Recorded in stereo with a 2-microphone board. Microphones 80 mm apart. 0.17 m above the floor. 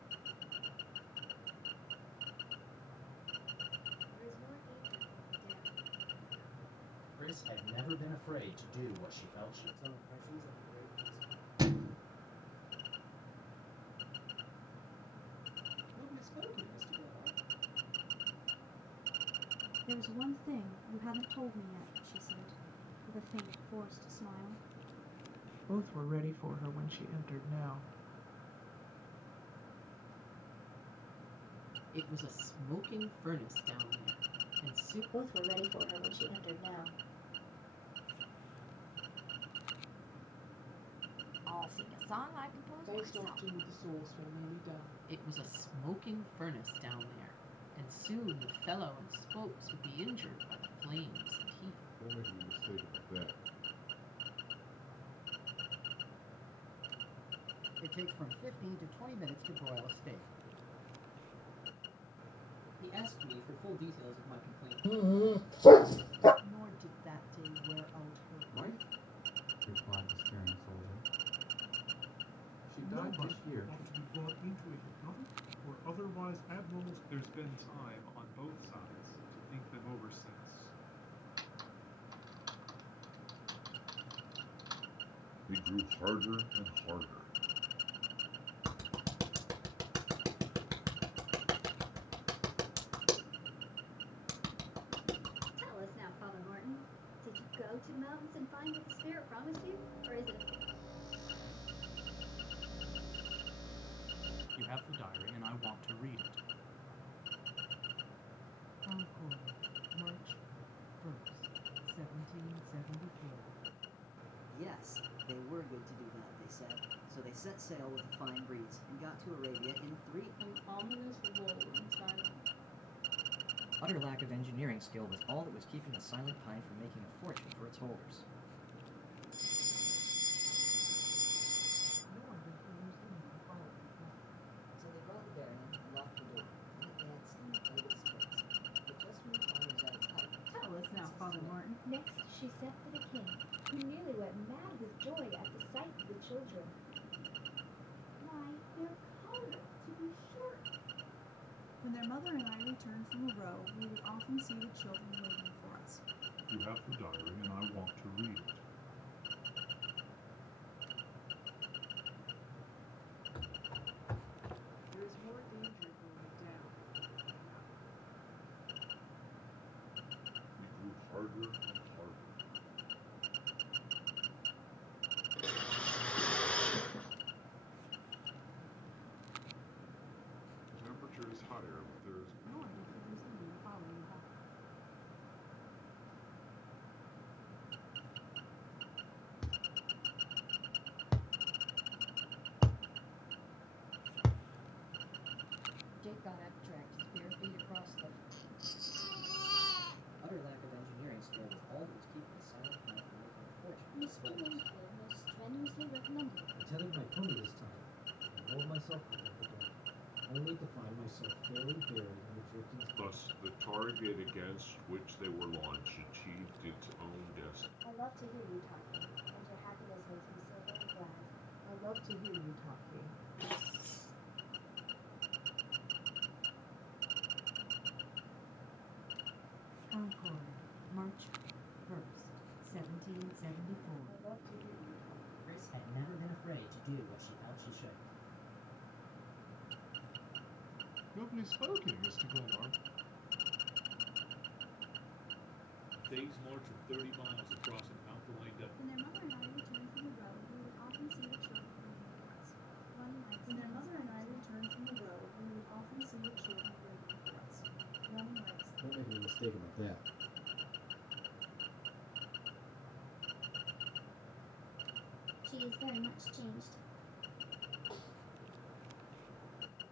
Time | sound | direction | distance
4.1 | a woman speaking | 35° left (ahead or behind) | 2 m
7.2 | a man speaking | 75° left (ahead or behind) | 5 m
9.8 | a man speaking | 45° left (ahead or behind) | 4 m
11.6 | a thud | 55° right (ahead or behind) | 0.7 m
16.0 | a man speaking | 50° right (ahead or behind) | 2.5 m
19.9 | a woman speaking | 40° right (ahead or behind) | 1.5 m
25.7 | a woman speaking | 25° right (ahead or behind) | 1.2 m
31.9 | a woman speaking | 30° right (ahead or behind) | 1.2 m
35.1 | a woman speaking | 65° left (ahead or behind) | 4 m
41.5 | a woman speaking | 15° right (ahead or behind) | 1.1 m
42.9 | a woman speaking | 55° right (ahead or behind) | 3.5 m
45.1 | a woman speaking | 20° right (ahead or behind) | 1.1 m
52.0 | a man speaking | 25° left (ahead or behind) | 1.9 m
57.8 | a man speaking | 20° right (ahead or behind) | 1.0 m
62.8 | a man speaking | 40° right (ahead or behind) | 3 m
64.8 | a dog barking | 60° left (ahead or behind) | 0.8 m
66.4 | a woman speaking | 25° right (ahead or behind) | 1.1 m
68.5 | a man speaking | 50° left (ahead or behind) | 2.5 m
72.8 | a man speaking | 40° left (ahead or behind) | 1.7 m
77.1 | a man speaking | 25° left (ahead or behind) | 1.5 m
81.4 | typing on a keyboard | 55° right (ahead or behind) | 0.8 m
85.5 | a man speaking | 50° right (ahead or behind) | 1.7 m
88.7 | a clap | 50° right (ahead or behind) | 1.8 m
95.6 | a woman speaking | 30° right (ahead or behind) | 3 m
99.5 | a microwave | 60° left (ahead or behind) | 6 m
104.6 | a man speaking | 5° right (ahead or behind) | 1.0 m
108.8 | a woman speaking | 20° right (ahead or behind) | 1.0 m
114.5 | a man speaking | 35° right (ahead or behind) | 1.9 m
120.4 | a woman speaking | 40° right (ahead or behind) | 3 m
123.8 | a man speaking | 10° right (ahead or behind) | 1.0 m
129.3 | a fire alarm | 65° left (ahead or behind) | 5 m
132.1 | a woman speaking | 25° right (ahead or behind) | 1.6 m
134.8 | a man speaking | 65° left (ahead or behind) | 4.5 m
140.5 | a woman speaking | 30° left (ahead or behind) | 1.8 m
141.8 | a woman speaking | 35° right (ahead or behind) | 3 m
148.2 | a woman speaking | 35° left (ahead or behind) | 2.5 m
151.8 | a woman speaking | 50° left (ahead or behind) | 1.7 m
156.5 | a man speaking | 35° right (ahead or behind) | 1.1 m
163.3 | running footsteps | 75° left (ahead or behind) | 1.0 m
164.9 | a woman speaking | 35° left (ahead or behind) | 1.6 m
170.6 | a man speaking | 55° right (ahead or behind) | 3.5 m
175.4 | a whoosh | 15° left (ahead or behind) | 0.5 m
180.7 | a man speaking | 5° right (ahead or behind) | 1.5 m
182.4 | a woman speaking | 30° right (ahead or behind) | 1.3 m
189.4 | a thud | 5° left (ahead or behind) | 0.8 m
196.0 | a woman speaking | 15° right (ahead or behind) | 1.2 m
198.3 | a baby crying | 60° left (ahead or behind) | 0.9 m
200.2 | a man speaking | 55° right (ahead or behind) | 3.5 m
203.9 | a woman speaking | 75° left (ahead or behind) | 4.5 m
206.6 | a man speaking | 45° right (ahead or behind) | 2.0 m
213.0 | a man speaking | 30° right (ahead or behind) | 1.7 m
217.8 | a woman speaking | 55° left (ahead or behind) | 5 m
221.7 | a woman speaking | 55° right (ahead or behind) | 2.5 m
223.4 | keys jangling | 25° left (ahead or behind) | 2 m
229.9 | a woman speaking | 25° right (ahead or behind) | 1.4 m
234.1 | a woman speaking | 20° left (ahead or behind) | 3 m
235.4 | a man speaking | 45° left (ahead or behind) | 4.5 m
241.2 | a man speaking | 10° right (ahead or behind) | 1.0 m
246.0 | a man speaking | 5° right (ahead or behind) | 2.5 m
248.8 | a woman speaking | 55° left (ahead or behind) | 2 m
253.5 | a woman speaking | 50° right (ahead or behind) | 3 m
258.8 | a man speaking | 70° left (ahead or behind) | 5.5 m
265.5 | a woman speaking | 60° left (ahead or behind) | 5.5 m
267.9 | a snare drum | 75° left (ahead or behind) | 4.5 m